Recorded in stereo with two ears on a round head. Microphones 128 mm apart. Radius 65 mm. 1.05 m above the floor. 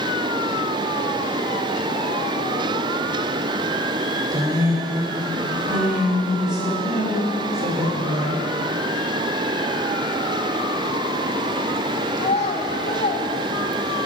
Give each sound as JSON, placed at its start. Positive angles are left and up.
{"t": 4.3, "sound": "a woman speaking", "side_deg": -20, "distance_m": 5.5}
{"t": 6.8, "sound": "a woman speaking", "side_deg": -45, "distance_m": 3.5}
{"t": 12.2, "sound": "a child speaking", "side_deg": 40, "distance_m": 2.0}